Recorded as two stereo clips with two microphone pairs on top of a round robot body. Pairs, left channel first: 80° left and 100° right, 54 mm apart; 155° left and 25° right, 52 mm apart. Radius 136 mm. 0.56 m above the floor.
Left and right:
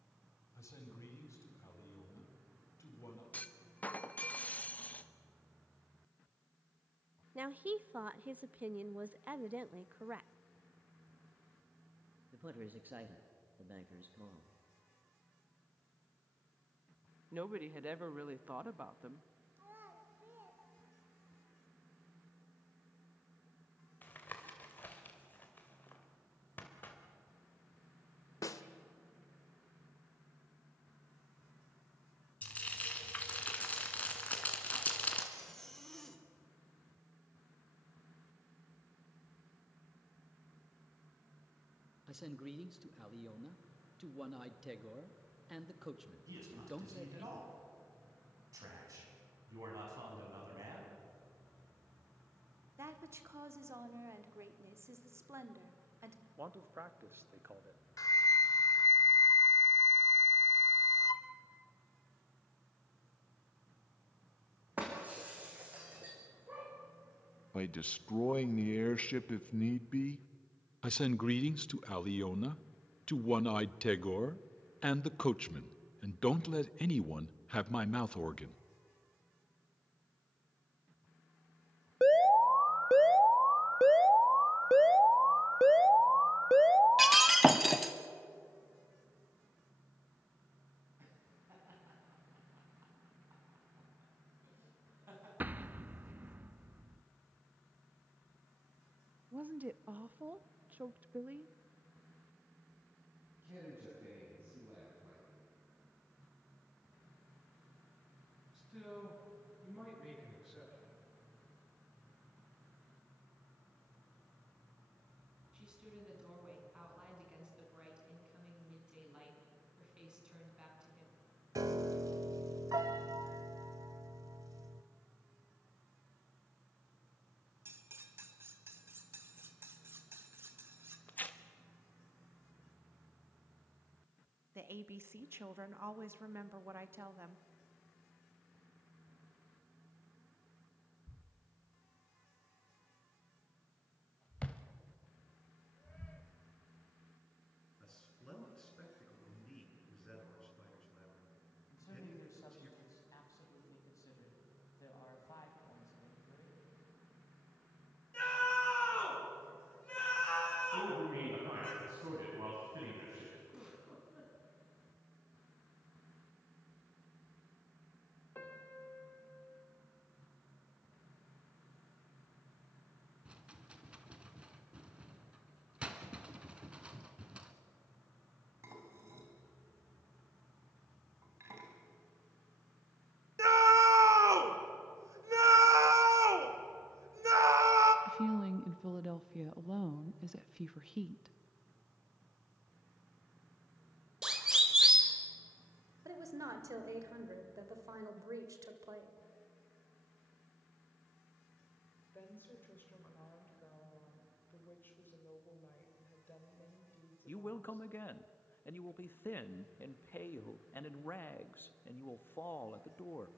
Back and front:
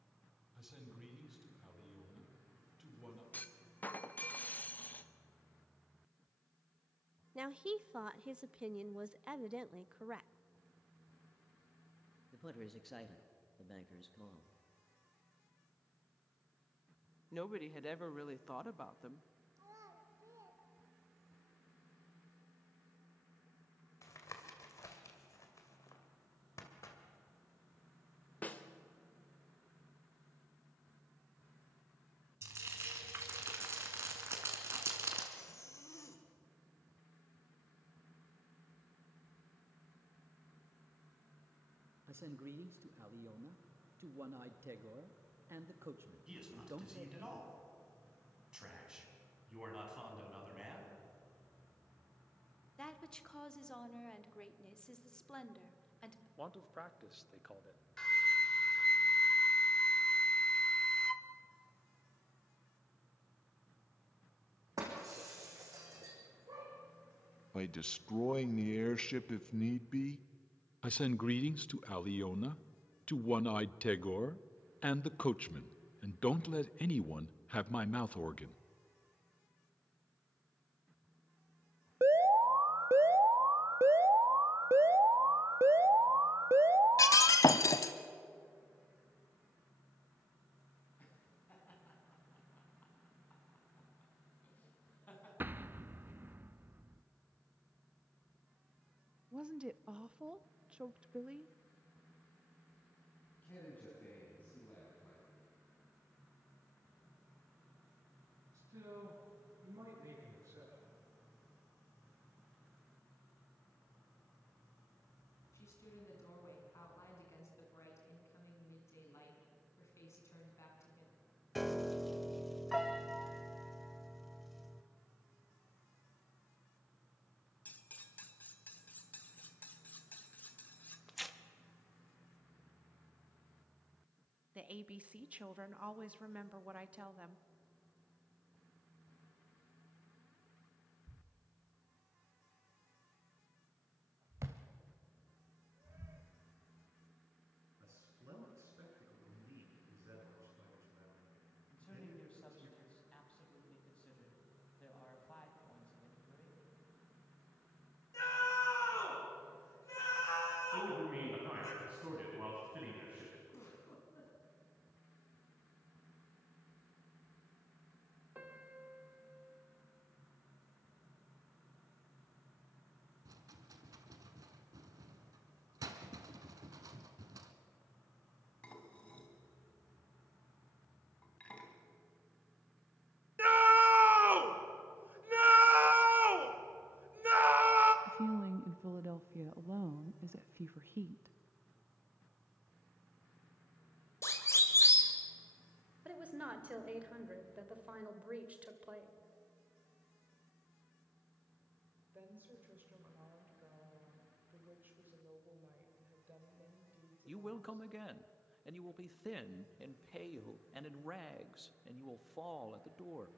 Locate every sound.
0.6 s a man speaking: 60° left, 4.5 m
3.3 s a clunk: 120° left, 1.3 m
7.3 s a woman speaking: 85° right, 0.7 m
12.3 s a man speaking: 130° right, 1.4 m
17.3 s a woman speaking: 135° right, 0.8 m
19.6 s a child speaking: 50° right, 2 m
24.0 s tapping: 135° left, 2.5 m
28.4 s a snare drum: 90° left, 1.1 m
32.4 s frying: 15° left, 2 m
35.4 s a zipper: 160° left, 2.5 m
42.1 s a man speaking: 15° right, 1.1 m
46.3 s a man speaking: 105° right, 6.5 m
52.8 s a woman speaking: 130° right, 2.0 m
56.4 s a man speaking: 115° right, 1.2 m
58.0 s a flute: 75° left, 0.8 m
64.8 s breaking glass: 40° right, 4.5 m
67.5 s a man speaking: 105° left, 0.7 m
70.8 s a man speaking: 125° left, 0.6 m
82.0 s an alarm: straight ahead, 0.8 m
87.0 s breaking glass: 175° left, 0.7 m
91.0 s laughter: 150° right, 6 m
95.4 s an explosion: 55° right, 0.7 m
99.3 s a woman speaking: 85° right, 0.6 m
103.4 s a man speaking: 150° right, 6 m
108.5 s a man speaking: 20° right, 8.5 m
115.5 s a woman speaking: 175° right, 6 m
121.5 s a piano: 115° right, 1.0 m
127.7 s cutlery clinking: 145° right, 1.4 m
131.1 s tearing paper: 65° left, 1.5 m
134.6 s a woman speaking: 85° right, 1.2 m
141.1 s a thud: 10° left, 1.2 m
147.8 s a man speaking: straight ahead, 9.5 m
151.7 s a man speaking: 85° left, 4.5 m
158.1 s a scream: 145° left, 9 m
160.7 s a man speaking: 85° right, 5.5 m
163.5 s a giggle: 175° right, 6.5 m
168.3 s a piano: 35° left, 2.5 m
173.2 s a rattle: 30° right, 1.2 m
178.6 s dishes clattering: 140° right, 3 m
183.4 s a scream: 80° right, 1.8 m
188.1 s a woman speaking: 20° right, 0.7 m
194.2 s a siren: straight behind, 3 m
196.1 s a woman speaking: 90° right, 3 m
202.1 s a woman speaking: 30° left, 3.5 m
207.3 s a man speaking: 65° left, 1.0 m